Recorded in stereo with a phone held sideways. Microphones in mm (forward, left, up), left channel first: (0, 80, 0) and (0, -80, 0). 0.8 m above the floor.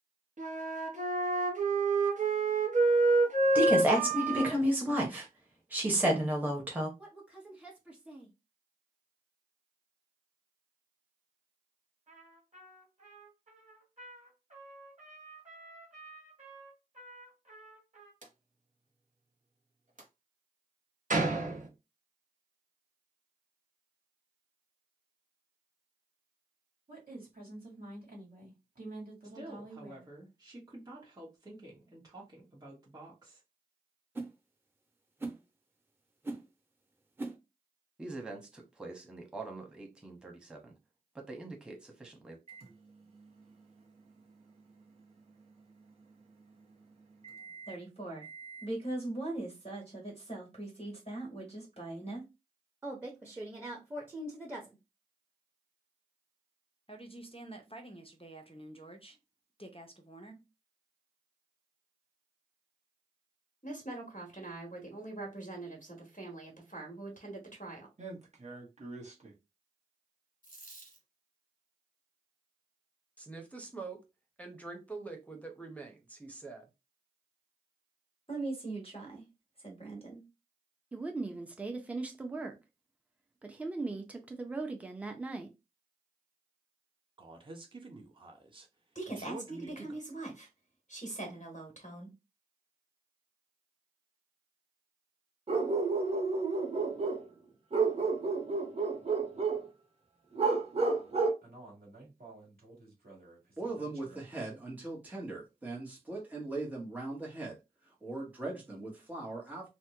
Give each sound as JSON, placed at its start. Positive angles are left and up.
{"t": 0.4, "sound": "a flute", "side_deg": -50, "distance_m": 0.7}
{"t": 3.5, "sound": "a woman speaking", "side_deg": -10, "distance_m": 0.9}
{"t": 7.0, "sound": "a woman speaking", "side_deg": -10, "distance_m": 1.0}
{"t": 12.1, "sound": "a trumpet", "side_deg": -45, "distance_m": 1.6}
{"t": 18.2, "sound": "a drawer", "side_deg": -50, "distance_m": 0.9}
{"t": 21.1, "sound": "a door slam", "side_deg": -55, "distance_m": 0.8}
{"t": 26.9, "sound": "a woman speaking", "side_deg": -65, "distance_m": 1.8}
{"t": 29.2, "sound": "a woman speaking", "side_deg": -25, "distance_m": 1.1}
{"t": 34.1, "sound": "a whoosh", "side_deg": -15, "distance_m": 0.5}
{"t": 38.0, "sound": "a man speaking", "side_deg": -5, "distance_m": 0.8}
{"t": 42.5, "sound": "a microwave", "side_deg": -40, "distance_m": 1.3}
{"t": 47.7, "sound": "a woman speaking", "side_deg": 40, "distance_m": 1.3}
{"t": 52.8, "sound": "a woman speaking", "side_deg": -10, "distance_m": 0.6}
{"t": 56.9, "sound": "a woman speaking", "side_deg": 35, "distance_m": 0.6}
{"t": 63.6, "sound": "a woman speaking", "side_deg": 50, "distance_m": 1.0}
{"t": 68.0, "sound": "a man speaking", "side_deg": -45, "distance_m": 1.1}
{"t": 70.4, "sound": "a dropped coin", "side_deg": 60, "distance_m": 1.2}
{"t": 73.2, "sound": "a woman speaking", "side_deg": 10, "distance_m": 0.7}
{"t": 78.3, "sound": "a woman speaking", "side_deg": 35, "distance_m": 1.2}
{"t": 80.9, "sound": "a woman speaking", "side_deg": -10, "distance_m": 0.5}
{"t": 87.2, "sound": "a man speaking", "side_deg": -35, "distance_m": 0.6}
{"t": 89.0, "sound": "a woman speaking", "side_deg": 50, "distance_m": 1.2}
{"t": 95.5, "sound": "a dog barking", "side_deg": -40, "distance_m": 0.8}
{"t": 101.4, "sound": "a man speaking", "side_deg": -75, "distance_m": 1.6}
{"t": 103.6, "sound": "a man speaking", "side_deg": -10, "distance_m": 1.1}